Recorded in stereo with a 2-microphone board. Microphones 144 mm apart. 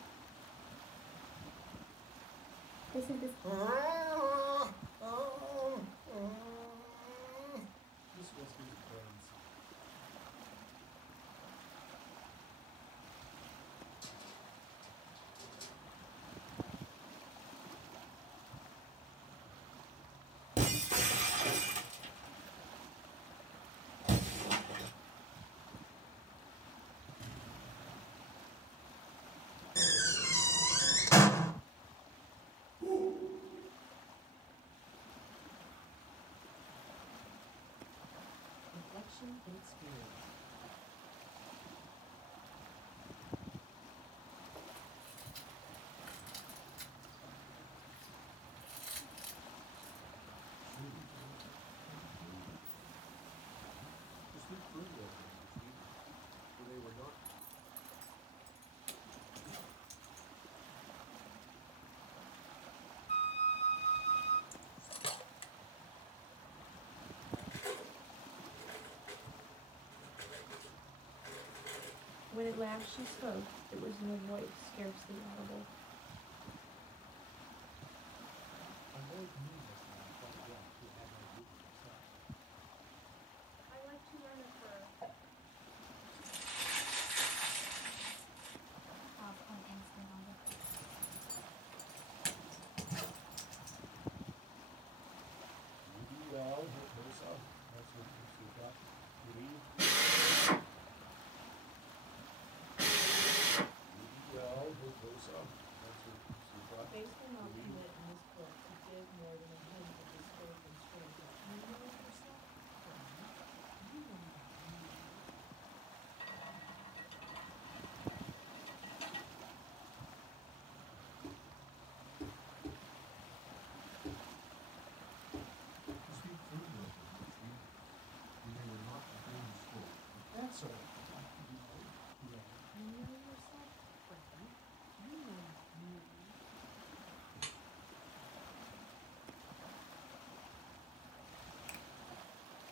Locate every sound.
1.4 s typing on a keyboard: centre (ahead or behind), 2.5 m
3.4 s crying: 25° right (ahead or behind), 0.7 m
8.1 s a man speaking: 35° left (ahead or behind), 2.5 m
14.0 s a cupboard door: 35° left (ahead or behind), 1.4 m
20.6 s breaking glass: 55° right (ahead or behind), 1.6 m
27.2 s an explosion: 75° right (ahead or behind), 0.8 m
29.8 s a door slam: 20° left (ahead or behind), 0.5 m
32.8 s a shout: 30° right (ahead or behind), 2 m
38.7 s a man speaking: 40° left (ahead or behind), 2 m
44.4 s chewing: centre (ahead or behind), 3 m
50.6 s a man speaking: 50° left (ahead or behind), 2 m
52.6 s a hiss: 5° left (ahead or behind), 2.5 m
54.3 s a man speaking: 20° left (ahead or behind), 1.4 m
57.2 s a zipper: 45° right (ahead or behind), 1.1 m
63.1 s a flute: 50° left (ahead or behind), 0.5 m
64.5 s cutlery clinking: 40° left (ahead or behind), 0.5 m
67.3 s cutlery clinking: 20° left (ahead or behind), 2.5 m
72.3 s a woman speaking: 10° right (ahead or behind), 1.1 m
78.9 s a man speaking: 20° right (ahead or behind), 1.0 m
83.7 s a woman speaking: 5° right (ahead or behind), 1.0 m
85.0 s crumpling: centre (ahead or behind), 3 m
89.0 s a woman speaking: 15° left (ahead or behind), 3 m
90.5 s a zipper: centre (ahead or behind), 3 m
95.8 s a man speaking: 55° right (ahead or behind), 2.0 m
99.8 s a drill: 10° right (ahead or behind), 2.5 m
103.9 s a man speaking: 35° left (ahead or behind), 1.7 m
106.8 s a woman speaking: 50° right (ahead or behind), 1.4 m
111.4 s a woman speaking: centre (ahead or behind), 1.2 m
116.0 s a rattle: 40° left (ahead or behind), 0.7 m
121.2 s a thud: 10° left (ahead or behind), 2.5 m
126.1 s a man speaking: 20° left (ahead or behind), 3 m
130.3 s a man speaking: 35° right (ahead or behind), 1.3 m
132.7 s a woman speaking: 10° left (ahead or behind), 0.9 m
137.3 s dripping: 50° right (ahead or behind), 0.5 m
141.7 s a finger snap: 20° left (ahead or behind), 0.8 m